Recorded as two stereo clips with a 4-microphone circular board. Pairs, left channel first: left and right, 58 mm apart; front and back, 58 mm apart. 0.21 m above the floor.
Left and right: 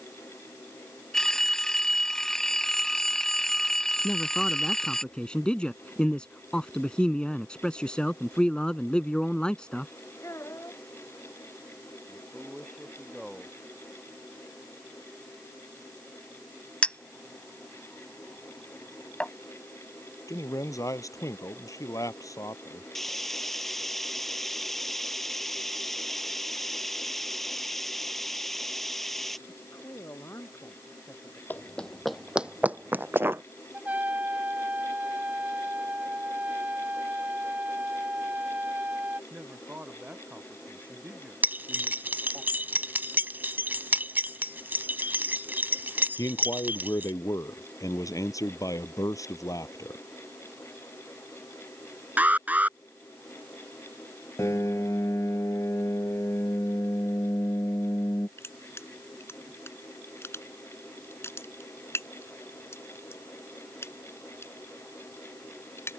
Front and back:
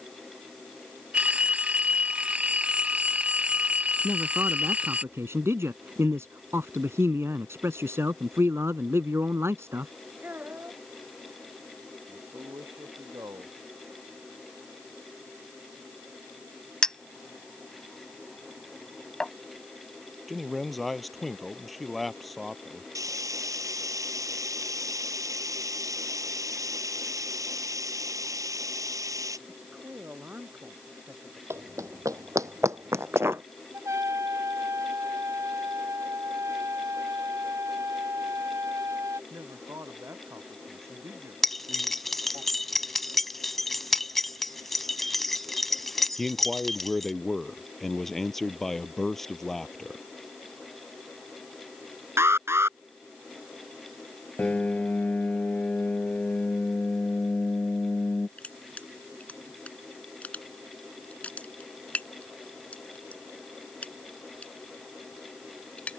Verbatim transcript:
Never thought of that complication, did you? In this off to Bohemia and express yourself and free love and live your own life stuff. Jenny Wren's eyes twinkled and she laughed softly. Clear alarm clock. Never thought of that complication, did you? He inquired where they were and was answered by a burst of laughter.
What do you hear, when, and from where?
1.1 s a phone ringing: 160° left
4.0 s a man speaking: 160° left
10.2 s a child speaking: 125° left
12.1 s a man speaking: straight behind
16.8 s a clink: 60° left
20.3 s a man speaking: 90° left
22.9 s frying: 175° left
29.5 s a man speaking: 125° left
31.5 s running footsteps: 145° left; by 33.4 s 135° right
33.7 s a trumpet: 150° right
39.3 s a man speaking: 150° right
41.4 s keys jangling: 85° right
46.2 s a man speaking: 85° left
52.2 s an alarm: 150° right
54.4 s a piano: 65° left
58.4 s crushing: 60° left